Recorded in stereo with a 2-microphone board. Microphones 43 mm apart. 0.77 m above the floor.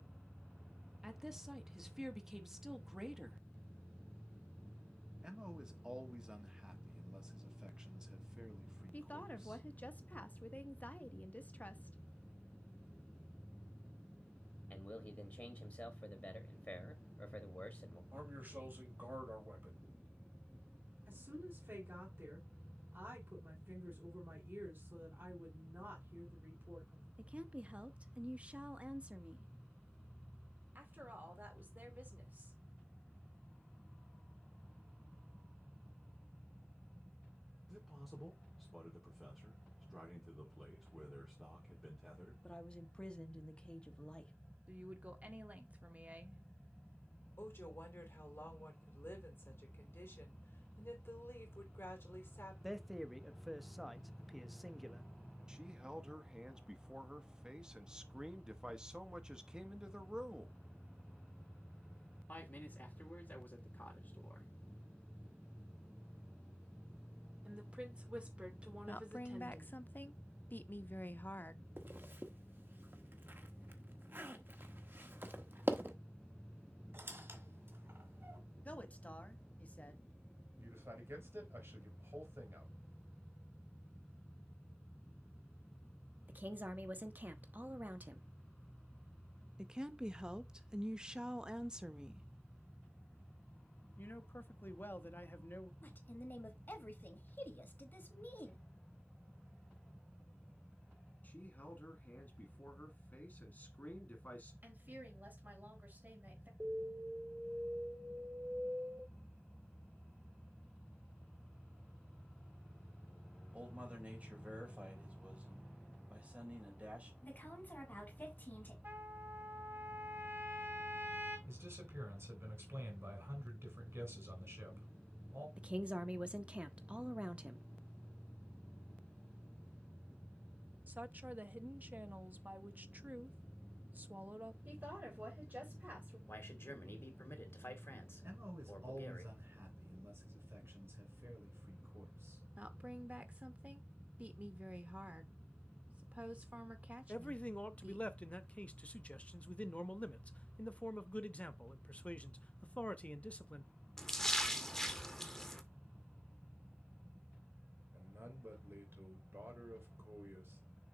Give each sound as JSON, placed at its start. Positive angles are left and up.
{"t": 1.0, "sound": "a woman speaking", "side_deg": -10, "distance_m": 1.1}
{"t": 5.2, "sound": "a man speaking", "side_deg": -20, "distance_m": 1.5}
{"t": 8.9, "sound": "a woman speaking", "side_deg": 40, "distance_m": 0.8}
{"t": 14.7, "sound": "a man speaking", "side_deg": 45, "distance_m": 0.8}
{"t": 18.1, "sound": "a man speaking", "side_deg": -50, "distance_m": 4.0}
{"t": 21.1, "sound": "a woman speaking", "side_deg": -60, "distance_m": 2.0}
{"t": 27.2, "sound": "a woman speaking", "side_deg": -30, "distance_m": 0.7}
{"t": 30.8, "sound": "a woman speaking", "side_deg": -50, "distance_m": 2.5}
{"t": 37.7, "sound": "a man speaking", "side_deg": -5, "distance_m": 1.9}
{"t": 42.4, "sound": "a woman speaking", "side_deg": 25, "distance_m": 1.1}
{"t": 44.7, "sound": "a woman speaking", "side_deg": -35, "distance_m": 1.1}
{"t": 47.4, "sound": "a woman speaking", "side_deg": 65, "distance_m": 2.5}
{"t": 52.6, "sound": "a man speaking", "side_deg": 0, "distance_m": 0.7}
{"t": 55.5, "sound": "a man speaking", "side_deg": -20, "distance_m": 0.9}
{"t": 62.3, "sound": "a man speaking", "side_deg": 45, "distance_m": 3.0}
{"t": 67.5, "sound": "a woman speaking", "side_deg": -30, "distance_m": 2.0}
{"t": 68.9, "sound": "a woman speaking", "side_deg": 50, "distance_m": 0.6}
{"t": 71.8, "sound": "a zipper", "side_deg": -55, "distance_m": 1.0}
{"t": 76.9, "sound": "a squeak", "side_deg": -70, "distance_m": 1.6}
{"t": 78.7, "sound": "a man speaking", "side_deg": 40, "distance_m": 1.0}
{"t": 80.6, "sound": "a man speaking", "side_deg": -75, "distance_m": 3.5}
{"t": 86.3, "sound": "a woman speaking", "side_deg": -45, "distance_m": 1.0}
{"t": 89.6, "sound": "a woman speaking", "side_deg": -15, "distance_m": 0.6}
{"t": 94.0, "sound": "a man speaking", "side_deg": 55, "distance_m": 0.7}
{"t": 95.8, "sound": "a woman speaking", "side_deg": 55, "distance_m": 1.4}
{"t": 101.2, "sound": "a man speaking", "side_deg": 45, "distance_m": 1.4}
{"t": 104.6, "sound": "a woman speaking", "side_deg": -50, "distance_m": 4.0}
{"t": 106.6, "sound": "an alarm", "side_deg": -30, "distance_m": 3.0}
{"t": 113.5, "sound": "a man speaking", "side_deg": -35, "distance_m": 3.5}
{"t": 117.2, "sound": "a woman speaking", "side_deg": 40, "distance_m": 3.5}
{"t": 118.8, "sound": "a trumpet", "side_deg": -65, "distance_m": 4.0}
{"t": 121.5, "sound": "a man speaking", "side_deg": -80, "distance_m": 3.5}
{"t": 125.6, "sound": "a woman speaking", "side_deg": -25, "distance_m": 0.6}
{"t": 130.9, "sound": "a woman speaking", "side_deg": -40, "distance_m": 0.5}
{"t": 134.7, "sound": "a woman speaking", "side_deg": -45, "distance_m": 3.5}
{"t": 136.3, "sound": "a man speaking", "side_deg": 75, "distance_m": 2.0}
{"t": 138.2, "sound": "a man speaking", "side_deg": -75, "distance_m": 2.5}
{"t": 142.6, "sound": "a woman speaking", "side_deg": -35, "distance_m": 0.7}
{"t": 147.1, "sound": "a man speaking", "side_deg": 35, "distance_m": 0.6}
{"t": 154.0, "sound": "a splash", "side_deg": 10, "distance_m": 0.9}
{"t": 157.9, "sound": "a man speaking", "side_deg": -70, "distance_m": 3.0}